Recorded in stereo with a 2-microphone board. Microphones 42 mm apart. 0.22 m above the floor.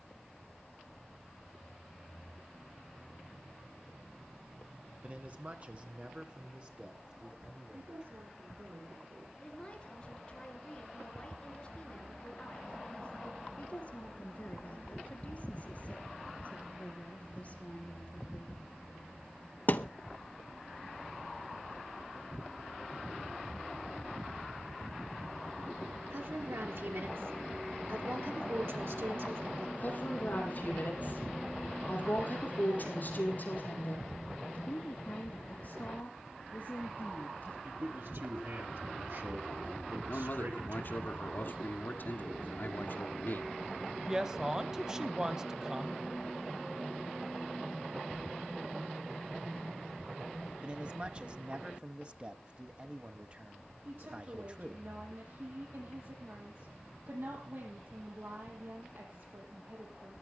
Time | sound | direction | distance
5.0 | a man speaking | 40° right (ahead or behind) | 1.8 m
7.7 | a woman speaking | 75° right (ahead or behind) | 5.5 m
9.4 | a woman speaking | 25° left (ahead or behind) | 3.5 m
13.6 | a woman speaking | 35° left (ahead or behind) | 4 m
19.7 | a thud | 50° left (ahead or behind) | 0.7 m
26.1 | a woman speaking | 70° right (ahead or behind) | 3 m
29.8 | a woman speaking | 45° left (ahead or behind) | 5.5 m
34.5 | a woman speaking | 45° left (ahead or behind) | 1.9 m
37.6 | a man speaking | 65° right (ahead or behind) | 3 m
40.1 | a man speaking | 55° left (ahead or behind) | 1.6 m
44.0 | a woman speaking | 15° right (ahead or behind) | 0.9 m
50.6 | a man speaking | 30° right (ahead or behind) | 1.1 m
53.9 | a woman speaking | 65° right (ahead or behind) | 7 m